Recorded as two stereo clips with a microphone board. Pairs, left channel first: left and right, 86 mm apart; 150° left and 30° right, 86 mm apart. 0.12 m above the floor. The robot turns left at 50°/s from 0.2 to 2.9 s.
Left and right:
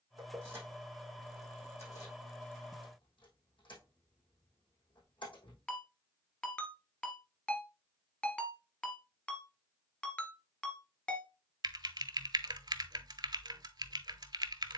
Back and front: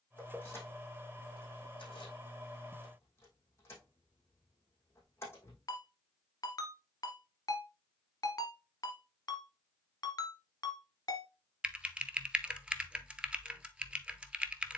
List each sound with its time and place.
0.2 s keys jangling: 135° right, 4.5 m; by 5.6 s 90° left, 4.5 m
5.7 s a ringtone: 160° left, 1.1 m
11.6 s typing on a keyboard: 110° right, 0.6 m